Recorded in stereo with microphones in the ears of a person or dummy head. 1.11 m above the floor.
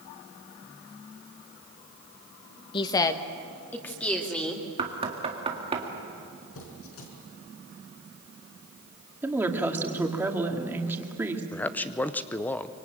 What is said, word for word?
He said, "Excuse me." Similar customs were prevalent in ancient Greece. Perhaps she once belonged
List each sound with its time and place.
2.7 s a woman speaking: 30° left (ahead or behind), 0.8 m; by 4.7 s 5° left (ahead or behind), 3.5 m
4.8 s knocking: 30° right (ahead or behind), 1.9 m
6.5 s a squeak: 70° left (ahead or behind), 4 m
9.2 s a woman speaking: 15° right (ahead or behind), 2 m
11.5 s a man speaking: 10° left (ahead or behind), 0.7 m